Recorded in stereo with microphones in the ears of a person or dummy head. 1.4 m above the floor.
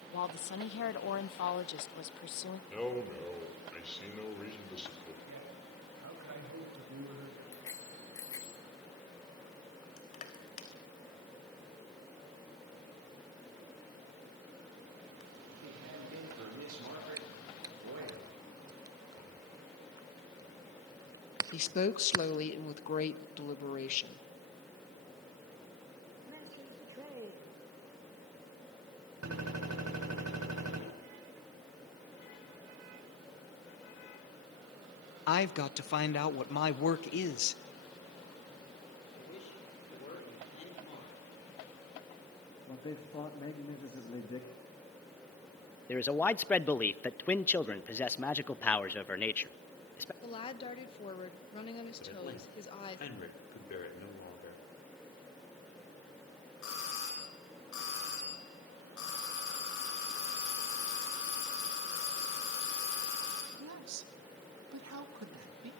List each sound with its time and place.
0.1 s a woman speaking: 60° left (ahead or behind), 0.7 m
2.7 s a man speaking: centre (ahead or behind), 4.5 m
5.2 s a man speaking: 60° right (ahead or behind), 6 m
7.5 s a bicycle bell: 25° left (ahead or behind), 2 m
10.0 s crushing: 45° left (ahead or behind), 3.5 m
15.5 s a man speaking: 80° right, 4 m
17.2 s chewing: 10° right (ahead or behind), 0.5 m
21.5 s a woman speaking: 40° left (ahead or behind), 1.4 m
26.2 s a man speaking: 10° right (ahead or behind), 2.5 m
29.2 s a gunshot: 85° right, 9 m
35.3 s a man speaking: 60° left (ahead or behind), 0.9 m
39.1 s a man speaking: 35° left (ahead or behind), 5.5 m
42.7 s a man speaking: 25° left (ahead or behind), 1.8 m
45.9 s a man speaking: 5° left (ahead or behind), 0.5 m
50.2 s a woman speaking: 25° left (ahead or behind), 1.6 m
52.0 s a man speaking: 45° left (ahead or behind), 4 m
56.6 s a doorbell: 70° left (ahead or behind), 9.5 m
63.5 s a woman speaking: 75° right (ahead or behind), 2 m